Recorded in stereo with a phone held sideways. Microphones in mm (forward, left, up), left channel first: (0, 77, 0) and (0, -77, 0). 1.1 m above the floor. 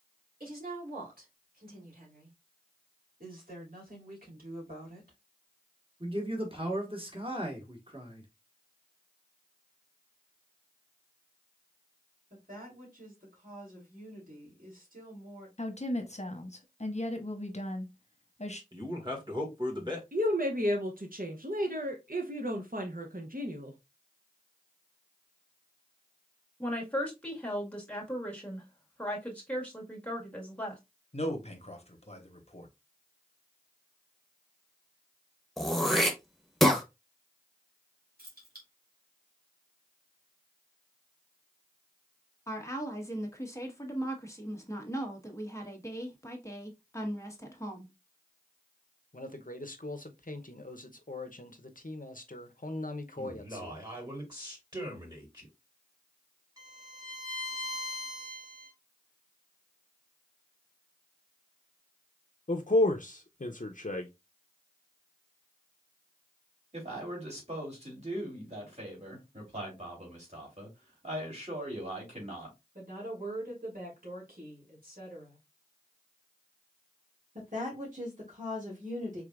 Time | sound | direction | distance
0.4 | a woman speaking | 75° right (ahead or behind) | 3 m
3.2 | a woman speaking | 70° right (ahead or behind) | 2.5 m
6.0 | a man speaking | 35° right (ahead or behind) | 1.4 m
12.3 | a woman speaking | 65° right (ahead or behind) | 3 m
15.6 | a woman speaking | 50° left (ahead or behind) | 0.9 m
18.7 | a man speaking | 30° right (ahead or behind) | 1.7 m
20.1 | a woman speaking | 70° right (ahead or behind) | 0.7 m
26.6 | a woman speaking | 10° left (ahead or behind) | 1.6 m
31.1 | a man speaking | 45° left (ahead or behind) | 1.0 m
35.6 | throat clearing | centre (ahead or behind) | 0.9 m
38.2 | keys jangling | 80° right | 2 m
42.5 | a woman speaking | 20° left (ahead or behind) | 1.2 m
49.1 | a man speaking | 60° left (ahead or behind) | 0.8 m
53.2 | a man speaking | 30° right (ahead or behind) | 3 m
56.6 | a violin | 25° right (ahead or behind) | 1.7 m
62.5 | a man speaking | 55° left (ahead or behind) | 0.5 m
66.7 | a man speaking | 45° right (ahead or behind) | 2.5 m
72.8 | a woman speaking | 70° right (ahead or behind) | 3 m
77.3 | a woman speaking | 55° right (ahead or behind) | 2 m